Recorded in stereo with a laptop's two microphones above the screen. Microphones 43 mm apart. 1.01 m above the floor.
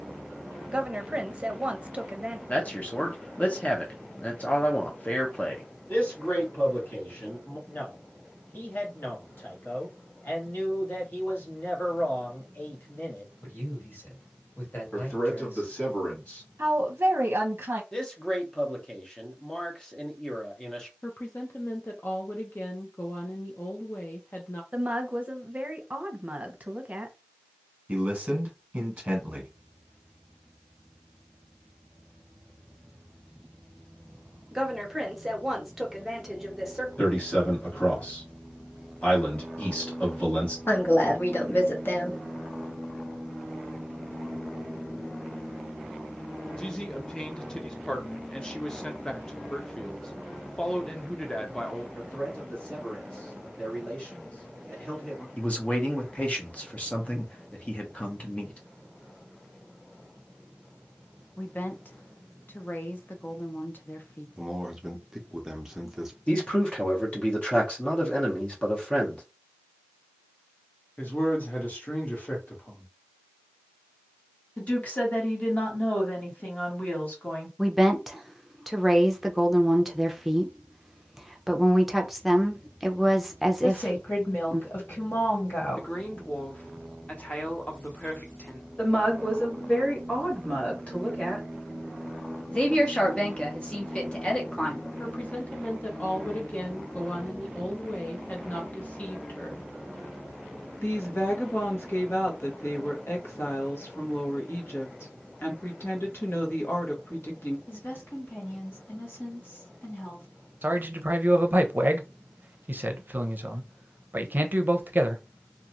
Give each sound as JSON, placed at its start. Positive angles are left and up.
{"t": 0.7, "sound": "a woman speaking", "side_deg": -25, "distance_m": 0.7}
{"t": 2.5, "sound": "a man speaking", "side_deg": 30, "distance_m": 0.5}
{"t": 5.9, "sound": "a man speaking", "side_deg": 50, "distance_m": 1.6}
{"t": 7.7, "sound": "a man speaking", "side_deg": 50, "distance_m": 1.3}
{"t": 13.4, "sound": "a man speaking", "side_deg": 55, "distance_m": 1.7}
{"t": 14.9, "sound": "a man speaking", "side_deg": 35, "distance_m": 1.4}
{"t": 16.6, "sound": "a woman speaking", "side_deg": -65, "distance_m": 0.6}
{"t": 17.9, "sound": "a man speaking", "side_deg": 15, "distance_m": 0.8}
{"t": 21.0, "sound": "a woman speaking", "side_deg": 55, "distance_m": 0.6}
{"t": 24.7, "sound": "a woman speaking", "side_deg": -40, "distance_m": 0.7}
{"t": 27.9, "sound": "a man speaking", "side_deg": -35, "distance_m": 1.2}
{"t": 34.5, "sound": "a woman speaking", "side_deg": -5, "distance_m": 0.8}
{"t": 37.0, "sound": "a man speaking", "side_deg": 30, "distance_m": 1.5}
{"t": 40.7, "sound": "a woman speaking", "side_deg": 55, "distance_m": 1.1}
{"t": 46.6, "sound": "a man speaking", "side_deg": 15, "distance_m": 0.7}
{"t": 52.0, "sound": "a man speaking", "side_deg": 30, "distance_m": 1.5}
{"t": 55.4, "sound": "a man speaking", "side_deg": 30, "distance_m": 0.7}
{"t": 61.4, "sound": "a woman speaking", "side_deg": 50, "distance_m": 0.6}
{"t": 64.4, "sound": "a man speaking", "side_deg": -15, "distance_m": 0.6}
{"t": 66.3, "sound": "a man speaking", "side_deg": 25, "distance_m": 0.9}
{"t": 71.0, "sound": "a man speaking", "side_deg": 45, "distance_m": 1.2}
{"t": 74.6, "sound": "a woman speaking", "side_deg": 35, "distance_m": 1.3}
{"t": 77.6, "sound": "a woman speaking", "side_deg": -5, "distance_m": 0.6}
{"t": 83.6, "sound": "a woman speaking", "side_deg": 60, "distance_m": 1.7}
{"t": 85.8, "sound": "a woman speaking", "side_deg": 35, "distance_m": 1.1}
{"t": 88.8, "sound": "a woman speaking", "side_deg": 35, "distance_m": 1.4}
{"t": 92.5, "sound": "a woman speaking", "side_deg": 20, "distance_m": 0.7}
{"t": 95.0, "sound": "a woman speaking", "side_deg": 35, "distance_m": 0.9}
{"t": 100.8, "sound": "a woman speaking", "side_deg": 65, "distance_m": 1.0}
{"t": 107.7, "sound": "a woman speaking", "side_deg": 60, "distance_m": 1.8}
{"t": 110.6, "sound": "a man speaking", "side_deg": -50, "distance_m": 0.6}